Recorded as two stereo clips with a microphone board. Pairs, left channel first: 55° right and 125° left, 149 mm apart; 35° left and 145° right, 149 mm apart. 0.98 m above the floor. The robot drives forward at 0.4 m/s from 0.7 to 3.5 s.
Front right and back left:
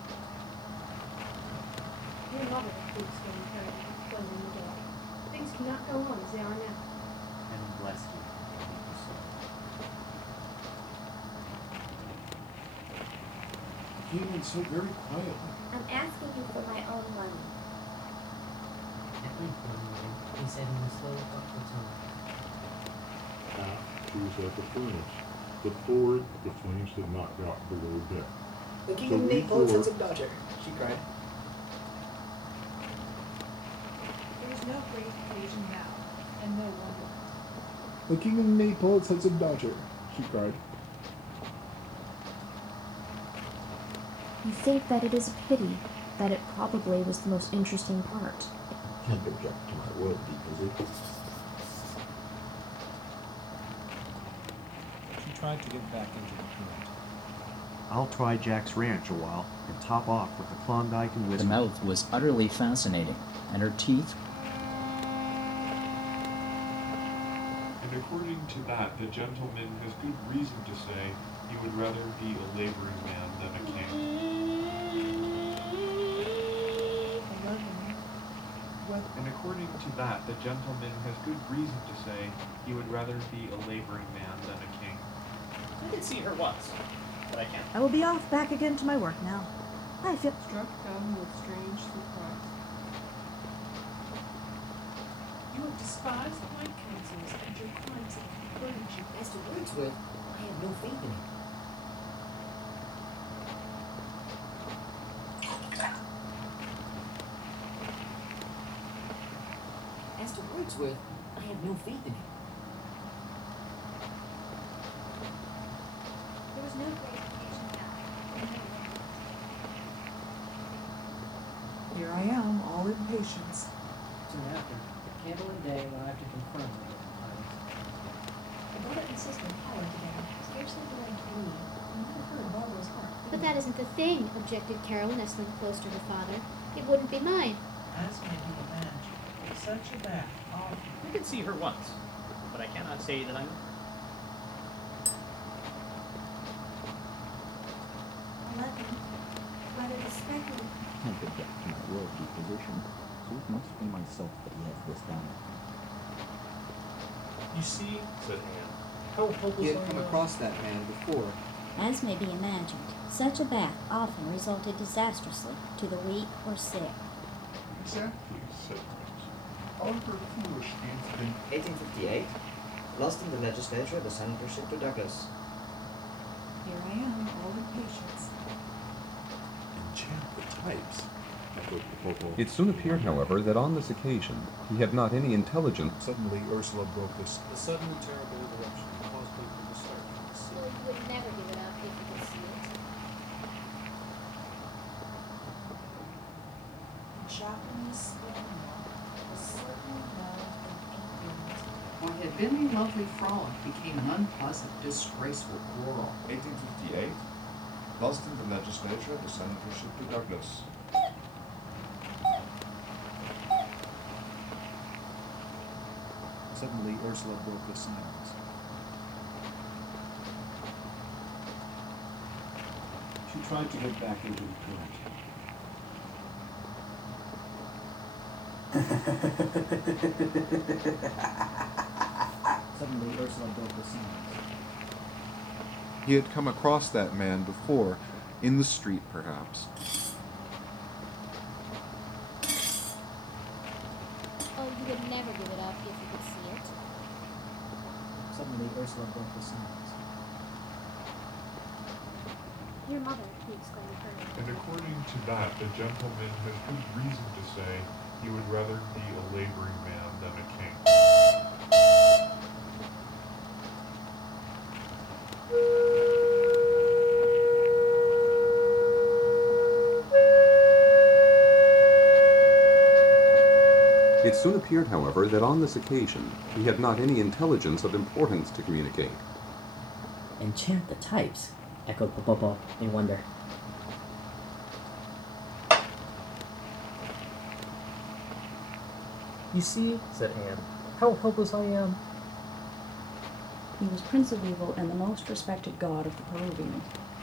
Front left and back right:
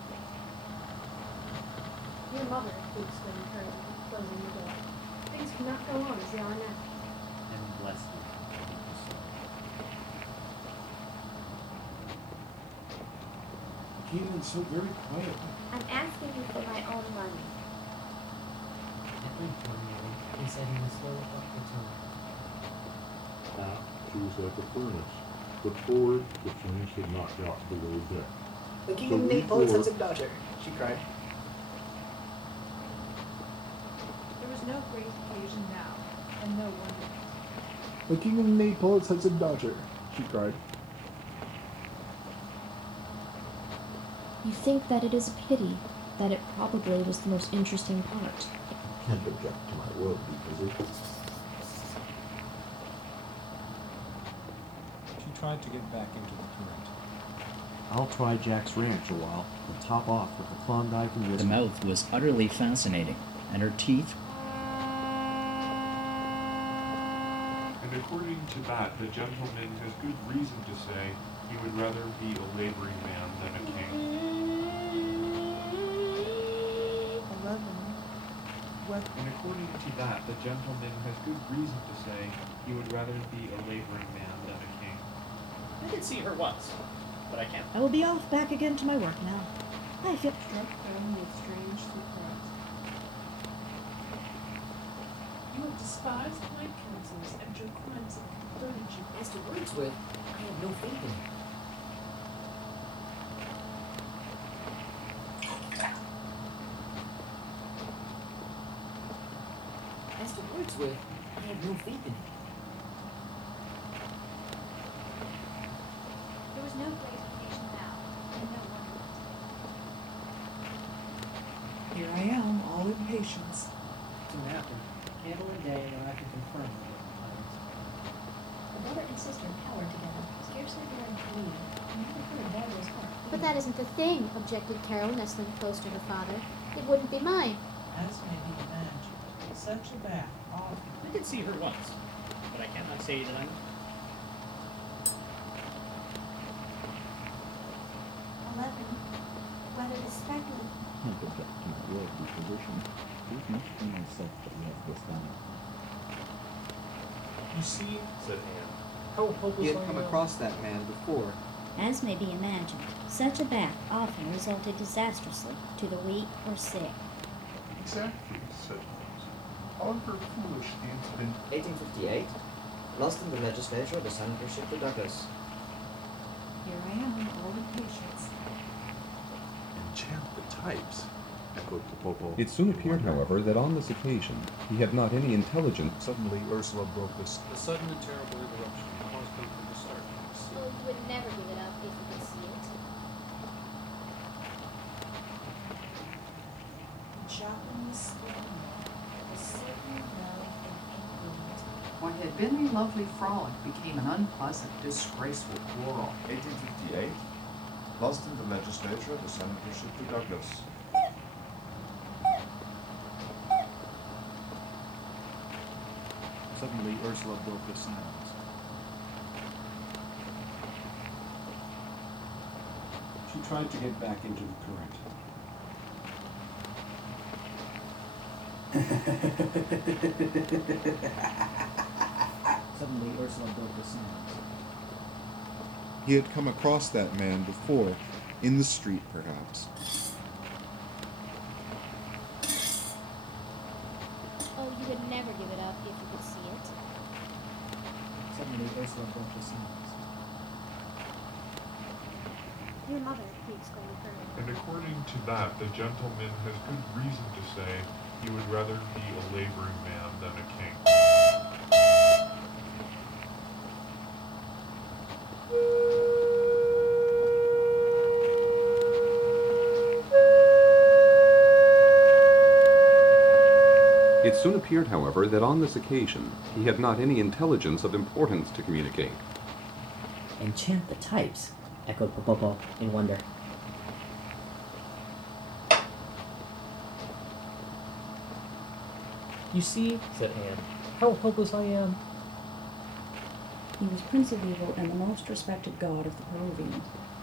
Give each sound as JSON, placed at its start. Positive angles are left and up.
{"t": 2.3, "sound": "a woman speaking", "azimuth_deg": -60, "distance_m": 1.7}
{"t": 7.5, "sound": "a man speaking", "azimuth_deg": -125, "distance_m": 3.0}
{"t": 14.0, "sound": "a man speaking", "azimuth_deg": -110, "distance_m": 1.4}
{"t": 15.7, "sound": "a woman speaking", "azimuth_deg": 120, "distance_m": 2.5}
{"t": 19.2, "sound": "a man speaking", "azimuth_deg": -115, "distance_m": 3.5}
{"t": 23.6, "sound": "a man speaking", "azimuth_deg": 95, "distance_m": 3.0}
{"t": 28.9, "sound": "a man speaking", "azimuth_deg": 120, "distance_m": 2.5}
{"t": 34.4, "sound": "a woman speaking", "azimuth_deg": 115, "distance_m": 1.8}
{"t": 38.1, "sound": "a man speaking", "azimuth_deg": -80, "distance_m": 0.6}
{"t": 44.4, "sound": "a woman speaking", "azimuth_deg": -165, "distance_m": 0.9}
{"t": 48.8, "sound": "a man speaking", "azimuth_deg": -95, "distance_m": 2.5}
{"t": 50.8, "sound": "writing", "azimuth_deg": -95, "distance_m": 2.5}
{"t": 55.2, "sound": "a man speaking", "azimuth_deg": 85, "distance_m": 1.0}
{"t": 57.9, "sound": "a man speaking", "azimuth_deg": 25, "distance_m": 0.8}
{"t": 61.4, "sound": "a man speaking", "azimuth_deg": -120, "distance_m": 0.8}
{"t": 64.2, "sound": "a violin", "azimuth_deg": 125, "distance_m": 2.0}
{"t": 67.8, "sound": "a man speaking", "azimuth_deg": 105, "distance_m": 2.5}
{"t": 73.6, "sound": "singing", "azimuth_deg": 95, "distance_m": 1.2}
{"t": 77.3, "sound": "a woman speaking", "azimuth_deg": 140, "distance_m": 0.8}
{"t": 79.2, "sound": "a man speaking", "azimuth_deg": -140, "distance_m": 2.0}
{"t": 85.8, "sound": "a man speaking", "azimuth_deg": -100, "distance_m": 4.0}
{"t": 87.7, "sound": "a woman speaking", "azimuth_deg": -125, "distance_m": 0.6}
{"t": 90.4, "sound": "a woman speaking", "azimuth_deg": -155, "distance_m": 2.0}
{"t": 95.5, "sound": "a woman speaking", "azimuth_deg": -110, "distance_m": 4.0}
{"t": 99.1, "sound": "a man speaking", "azimuth_deg": -75, "distance_m": 3.5}
{"t": 105.4, "sound": "dripping", "azimuth_deg": -110, "distance_m": 3.0}
{"t": 110.2, "sound": "a man speaking", "azimuth_deg": -105, "distance_m": 3.0}
{"t": 116.5, "sound": "a woman speaking", "azimuth_deg": -80, "distance_m": 3.5}
{"t": 121.9, "sound": "a woman speaking", "azimuth_deg": -170, "distance_m": 1.9}
{"t": 124.3, "sound": "a man speaking", "azimuth_deg": -110, "distance_m": 1.9}
{"t": 128.7, "sound": "a woman speaking", "azimuth_deg": -115, "distance_m": 4.0}
{"t": 133.3, "sound": "a woman speaking", "azimuth_deg": 100, "distance_m": 1.0}
{"t": 137.9, "sound": "a woman speaking", "azimuth_deg": -110, "distance_m": 4.0}
{"t": 141.0, "sound": "a man speaking", "azimuth_deg": -155, "distance_m": 1.1}
{"t": 145.1, "sound": "tapping", "azimuth_deg": 50, "distance_m": 0.6}
{"t": 148.5, "sound": "a woman speaking", "azimuth_deg": 145, "distance_m": 4.0}
{"t": 150.8, "sound": "a man speaking", "azimuth_deg": -145, "distance_m": 0.6}
{"t": 157.5, "sound": "a man speaking", "azimuth_deg": -90, "distance_m": 3.0}
{"t": 159.6, "sound": "a man speaking", "azimuth_deg": 130, "distance_m": 2.0}
{"t": 161.8, "sound": "a woman speaking", "azimuth_deg": -110, "distance_m": 1.1}
{"t": 167.7, "sound": "a man speaking", "azimuth_deg": -80, "distance_m": 2.5}
{"t": 171.5, "sound": "a man speaking", "azimuth_deg": -90, "distance_m": 2.5}
{"t": 176.7, "sound": "a woman speaking", "azimuth_deg": 90, "distance_m": 1.9}
{"t": 179.8, "sound": "a man speaking", "azimuth_deg": 120, "distance_m": 0.8}
{"t": 182.4, "sound": "a man speaking", "azimuth_deg": 50, "distance_m": 0.6}
{"t": 186.0, "sound": "a man speaking", "azimuth_deg": 100, "distance_m": 1.1}
{"t": 187.5, "sound": "a man speaking", "azimuth_deg": 115, "distance_m": 1.6}
{"t": 190.6, "sound": "a woman speaking", "azimuth_deg": 125, "distance_m": 3.0}
{"t": 197.1, "sound": "a woman speaking", "azimuth_deg": -115, "distance_m": 3.5}
{"t": 202.0, "sound": "a woman speaking", "azimuth_deg": -75, "distance_m": 2.5}
{"t": 206.3, "sound": "a man speaking", "azimuth_deg": 100, "distance_m": 1.8}
{"t": 210.9, "sound": "a doorbell", "azimuth_deg": 150, "distance_m": 0.7}
{"t": 216.6, "sound": "a man speaking", "azimuth_deg": 135, "distance_m": 0.8}
{"t": 223.3, "sound": "a man speaking", "azimuth_deg": 105, "distance_m": 2.5}
{"t": 228.7, "sound": "laughter", "azimuth_deg": -130, "distance_m": 1.6}
{"t": 232.7, "sound": "a man speaking", "azimuth_deg": -130, "distance_m": 1.1}
{"t": 236.1, "sound": "a man speaking", "azimuth_deg": -135, "distance_m": 0.8}
{"t": 239.8, "sound": "dishes clattering", "azimuth_deg": 155, "distance_m": 1.2}
{"t": 244.6, "sound": "a woman speaking", "azimuth_deg": -110, "distance_m": 0.6}
{"t": 248.3, "sound": "a man speaking", "azimuth_deg": -120, "distance_m": 1.5}
{"t": 252.9, "sound": "a woman speaking", "azimuth_deg": -100, "distance_m": 0.8}
{"t": 254.4, "sound": "a man speaking", "azimuth_deg": 130, "distance_m": 3.0}
{"t": 260.9, "sound": "an alarm", "azimuth_deg": -105, "distance_m": 4.5}
{"t": 265.5, "sound": "a flute", "azimuth_deg": 175, "distance_m": 1.4}
{"t": 270.1, "sound": "a flute", "azimuth_deg": -80, "distance_m": 0.6}
{"t": 274.2, "sound": "a man speaking", "azimuth_deg": -80, "distance_m": 0.8}
{"t": 280.4, "sound": "a man speaking", "azimuth_deg": -100, "distance_m": 0.7}
{"t": 285.7, "sound": "a clap", "azimuth_deg": -160, "distance_m": 2.5}
{"t": 289.5, "sound": "a man speaking", "azimuth_deg": 5, "distance_m": 0.6}
{"t": 293.8, "sound": "a woman speaking", "azimuth_deg": -150, "distance_m": 1.6}